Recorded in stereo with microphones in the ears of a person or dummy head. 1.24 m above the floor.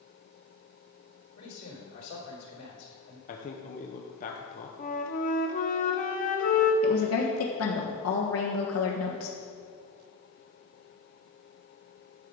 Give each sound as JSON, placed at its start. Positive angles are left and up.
{"t": 1.4, "sound": "a man speaking", "side_deg": 75, "distance_m": 3.0}
{"t": 3.3, "sound": "a man speaking", "side_deg": 40, "distance_m": 0.8}
{"t": 4.8, "sound": "a flute", "side_deg": 35, "distance_m": 0.9}
{"t": 6.8, "sound": "a woman speaking", "side_deg": 70, "distance_m": 1.2}